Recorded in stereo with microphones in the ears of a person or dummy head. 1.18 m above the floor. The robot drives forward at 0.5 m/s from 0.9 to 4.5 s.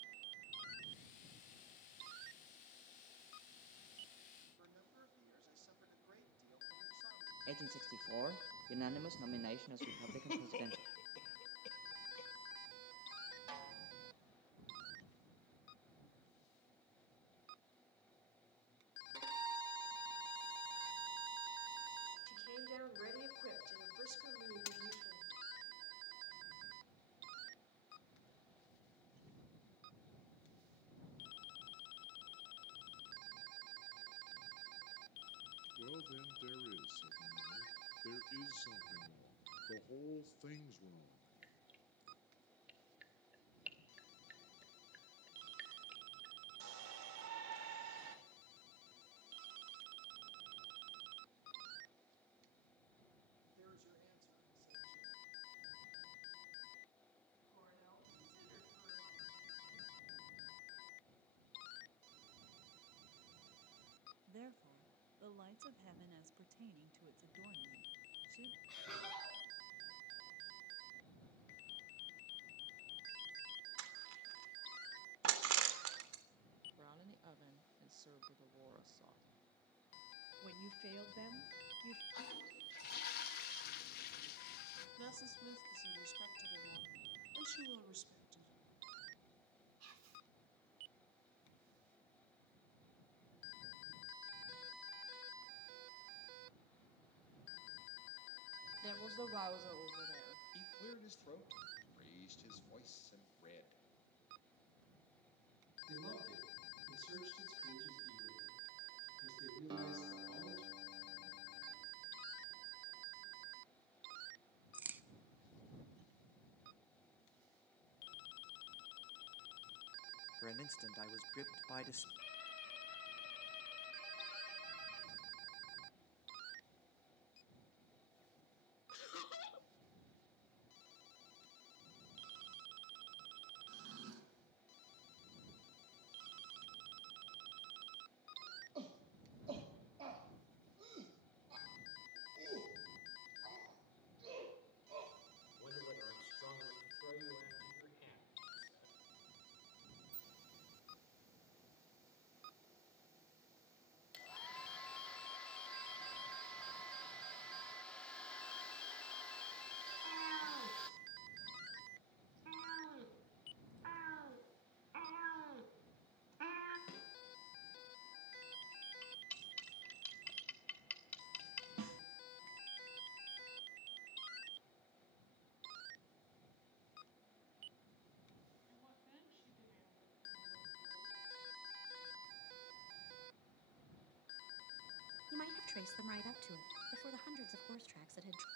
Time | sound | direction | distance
4.6 | a man speaking | 65° right (ahead or behind) | 3 m
7.5 | a man speaking | 50° right (ahead or behind) | 0.9 m
9.8 | a cough | 40° left (ahead or behind) | 2 m
13.5 | a snare drum | 20° right (ahead or behind) | 5 m
19.1 | a violin | 15° right (ahead or behind) | 1.4 m
22.3 | a woman speaking | 70° right (ahead or behind) | 4 m
24.6 | crumpling | 60° left (ahead or behind) | 3 m
35.8 | a man speaking | 50° left (ahead or behind) | 0.8 m
41.4 | dripping | 10° right (ahead or behind) | 1.5 m
46.6 | a shout | 80° right | 5 m
53.6 | a woman speaking | 75° right (ahead or behind) | 2 m
57.5 | a woman speaking | 85° right | 9.5 m
64.3 | a woman speaking | 45° right (ahead or behind) | 0.8 m
68.7 | laughter | centre (ahead or behind) | 10 m
73.8 | crushing | 80° right | 3.5 m
76.8 | a woman speaking | 25° right (ahead or behind) | 0.7 m
80.4 | a woman speaking | 45° right (ahead or behind) | 1.4 m
82.1 | a toilet flushing | 50° left (ahead or behind) | 1.2 m
85.0 | a woman speaking | 70° right (ahead or behind) | 2.5 m
89.8 | whispering | 85° right | 4.5 m
98.8 | a woman speaking | 25° right (ahead or behind) | 1.7 m
100.5 | a man speaking | 35° left (ahead or behind) | 2 m
105.9 | a man speaking | 60° right (ahead or behind) | 8 m
109.7 | a guitar | 25° right (ahead or behind) | 0.5 m
114.7 | a crack | 10° right (ahead or behind) | 0.7 m
120.4 | a man speaking | 15° left (ahead or behind) | 0.8 m
122.2 | a scream | 40° left (ahead or behind) | 8 m
128.9 | laughter | 60° left (ahead or behind) | 0.5 m
133.7 | a drawer | 70° right (ahead or behind) | 6 m
138.8 | a shout | 35° right (ahead or behind) | 2.5 m
145.6 | a man speaking | 90° left | 4 m
150.1 | a hiss | 20° right (ahead or behind) | 4 m
154.1 | a hair dryer | 5° left (ahead or behind) | 1.2 m
159.9 | a cat meowing | 60° right (ahead or behind) | 3 m
166.9 | a snare drum | 45° left (ahead or behind) | 6.5 m
169.0 | cutlery clinking | 5° left (ahead or behind) | 1.6 m
171.8 | a snare drum | 75° right (ahead or behind) | 1.4 m
178.7 | a woman speaking | 10° right (ahead or behind) | 8 m
185.3 | a woman speaking | 55° right (ahead or behind) | 1.4 m